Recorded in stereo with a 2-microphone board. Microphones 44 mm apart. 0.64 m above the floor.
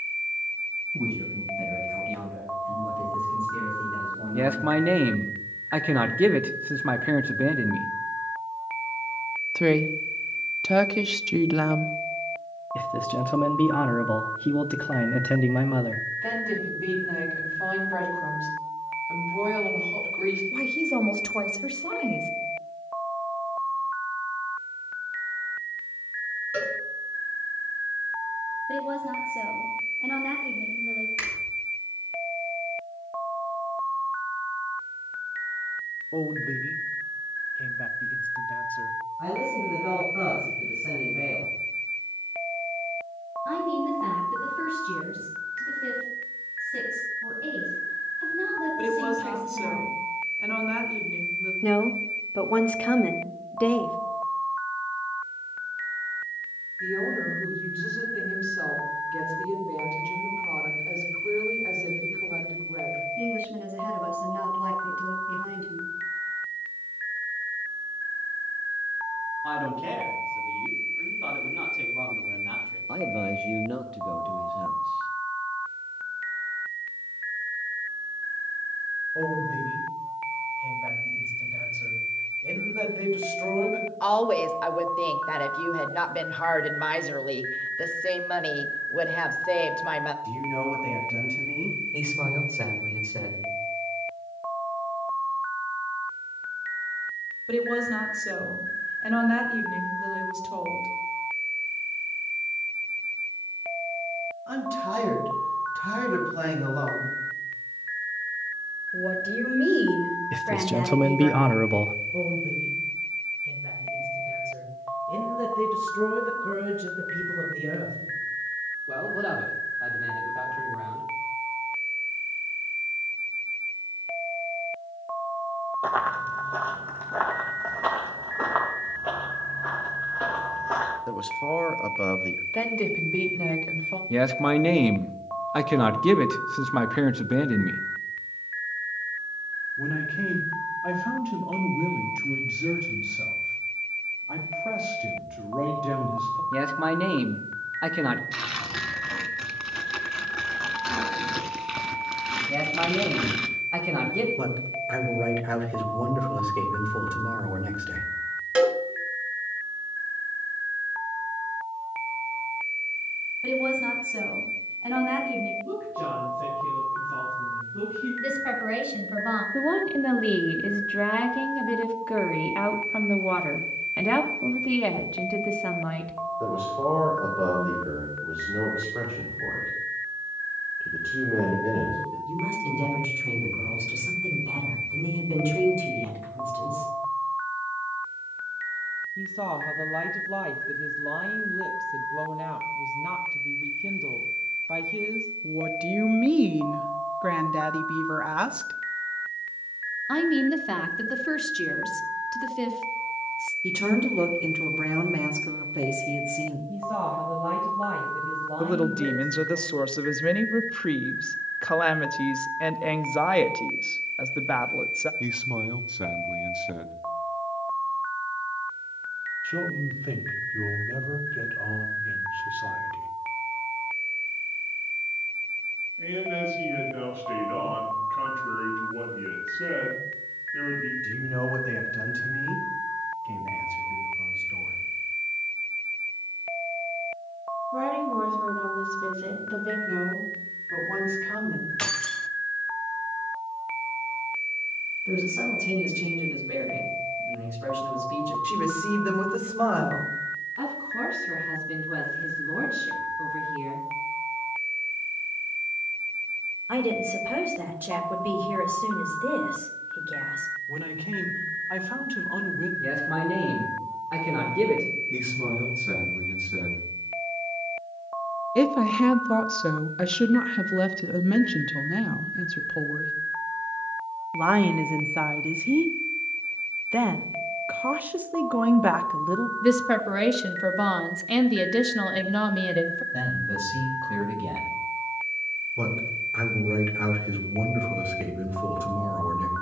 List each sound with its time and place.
0.9 s a man speaking: 80° right, 3.5 m; by 4.7 s 70° right (ahead or behind), 7.5 m
4.3 s a man speaking: 45° right (ahead or behind), 0.7 m
9.6 s a woman speaking: 5° right (ahead or behind), 0.5 m
12.8 s a man speaking: 35° left (ahead or behind), 0.6 m
16.2 s a woman speaking: 65° right (ahead or behind), 5 m
20.5 s a woman speaking: 20° left (ahead or behind), 1.2 m
26.5 s a cowbell: 50° right (ahead or behind), 3 m
28.7 s a woman speaking: 40° right (ahead or behind), 1.6 m
31.2 s a finger snap: 60° right (ahead or behind), 4 m
36.1 s a man speaking: 40° left (ahead or behind), 0.7 m
39.2 s a man speaking: 55° right (ahead or behind), 5.5 m
43.5 s a woman speaking: 75° right (ahead or behind), 4 m
48.8 s a woman speaking: 15° right (ahead or behind), 3 m
51.6 s a woman speaking: 35° left (ahead or behind), 0.8 m
56.8 s a woman speaking: 60° right (ahead or behind), 6 m
63.2 s a woman speaking: 55° right (ahead or behind), 6.5 m
69.4 s a man speaking: 60° right (ahead or behind), 4.5 m
72.9 s a man speaking: 15° right (ahead or behind), 0.7 m
79.2 s a man speaking: 65° right (ahead or behind), 4 m
84.0 s a woman speaking: 30° left (ahead or behind), 0.9 m
90.2 s a man speaking: 80° right, 5 m
91.9 s a man speaking: 55° right (ahead or behind), 3 m
97.5 s a woman speaking: 10° right (ahead or behind), 1.9 m
104.5 s a man speaking: 70° right (ahead or behind), 4 m
108.9 s a woman speaking: 70° right (ahead or behind), 2.5 m
110.3 s a man speaking: 5° right (ahead or behind), 0.5 m
112.1 s a man speaking: 85° right, 6.5 m
118.9 s a man speaking: 35° right (ahead or behind), 2 m
125.8 s running footsteps: 60° right (ahead or behind), 1.4 m; by 131.0 s 65° right (ahead or behind), 5.5 m
131.1 s a man speaking: 20° left (ahead or behind), 0.5 m
132.5 s a woman speaking: 40° left (ahead or behind), 1.1 m
134.1 s a man speaking: 5° right (ahead or behind), 0.5 m
139.8 s a man speaking: 15° right (ahead or behind), 1.4 m
146.5 s a man speaking: 25° right (ahead or behind), 0.8 m
148.3 s tearing paper: 15° right (ahead or behind), 0.9 m
152.5 s a man speaking: 70° right (ahead or behind), 3 m
154.4 s a man speaking: 35° right (ahead or behind), 2.5 m
158.6 s a cowbell: 30° right (ahead or behind), 2 m
163.4 s a woman speaking: 45° right (ahead or behind), 4 m
165.6 s a woman speaking: 65° right (ahead or behind), 7.5 m
168.2 s a woman speaking: 35° right (ahead or behind), 3 m
169.5 s a woman speaking: 30° left (ahead or behind), 0.9 m
176.4 s a man speaking: 60° right (ahead or behind), 2.5 m
182.3 s a woman speaking: 70° right (ahead or behind), 6 m
189.2 s a woman speaking: 10° right (ahead or behind), 0.9 m
195.4 s a woman speaking: 25° right (ahead or behind), 0.6 m
200.1 s a woman speaking: 15° left (ahead or behind), 0.9 m
203.6 s a woman speaking: 40° right (ahead or behind), 1.2 m
206.7 s a woman speaking: 75° right (ahead or behind), 3 m
208.6 s a woman speaking: 25° left (ahead or behind), 0.5 m
215.2 s a man speaking: 20° right (ahead or behind), 0.5 m
219.4 s a man speaking: 45° right (ahead or behind), 1.4 m
226.0 s a man speaking: 80° right, 6.5 m
231.0 s a man speaking: 75° right (ahead or behind), 4 m
237.7 s a woman speaking: 50° right (ahead or behind), 5 m
239.8 s a woman speaking: 70° right (ahead or behind), 5.5 m
241.8 s keys jangling: 20° left (ahead or behind), 0.5 m
245.1 s a man speaking: 80° right, 7.5 m
248.4 s a woman speaking: 50° right (ahead or behind), 3 m
250.6 s a woman speaking: 65° right (ahead or behind), 6 m
256.7 s a woman speaking: 55° right (ahead or behind), 2 m
260.7 s a man speaking: 50° right (ahead or behind), 1.7 m
262.8 s a man speaking: 60° right (ahead or behind), 2.5 m
265.1 s a man speaking: 80° right, 6.5 m
268.6 s a woman speaking: 20° left (ahead or behind), 0.7 m
274.3 s a woman speaking: 40° right (ahead or behind), 0.6 m
279.6 s a woman speaking: centre (ahead or behind), 0.8 m
283.1 s a man speaking: 75° right (ahead or behind), 3 m
285.8 s a man speaking: 60° right (ahead or behind), 2.5 m